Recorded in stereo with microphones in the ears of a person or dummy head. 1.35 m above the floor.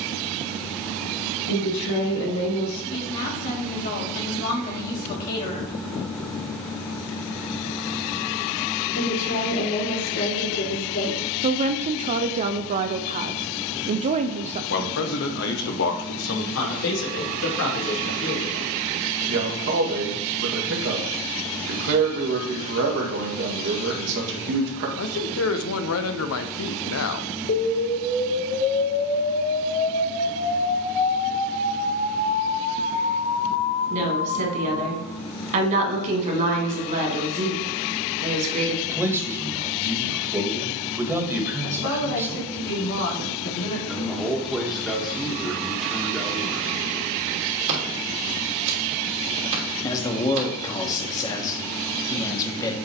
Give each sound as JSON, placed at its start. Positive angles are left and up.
{"t": 1.5, "sound": "a woman speaking", "side_deg": 80, "distance_m": 3.5}
{"t": 2.9, "sound": "a woman speaking", "side_deg": 50, "distance_m": 2.0}
{"t": 8.9, "sound": "a woman speaking", "side_deg": 85, "distance_m": 3.5}
{"t": 11.4, "sound": "a woman speaking", "side_deg": -35, "distance_m": 0.5}
{"t": 14.7, "sound": "a man speaking", "side_deg": 60, "distance_m": 1.0}
{"t": 16.6, "sound": "a man speaking", "side_deg": 80, "distance_m": 2.0}
{"t": 19.3, "sound": "a man speaking", "side_deg": -65, "distance_m": 1.6}
{"t": 25.0, "sound": "a man speaking", "side_deg": 85, "distance_m": 0.8}
{"t": 27.5, "sound": "an explosion", "side_deg": 55, "distance_m": 1.3}
{"t": 33.9, "sound": "a woman speaking", "side_deg": -40, "distance_m": 2.0}
{"t": 38.8, "sound": "a man speaking", "side_deg": -10, "distance_m": 1.4}
{"t": 41.6, "sound": "a woman speaking", "side_deg": 70, "distance_m": 3.0}
{"t": 43.9, "sound": "a man speaking", "side_deg": -5, "distance_m": 1.2}
{"t": 47.7, "sound": "scissors", "side_deg": -75, "distance_m": 3.0}
{"t": 49.8, "sound": "a man speaking", "side_deg": 20, "distance_m": 1.0}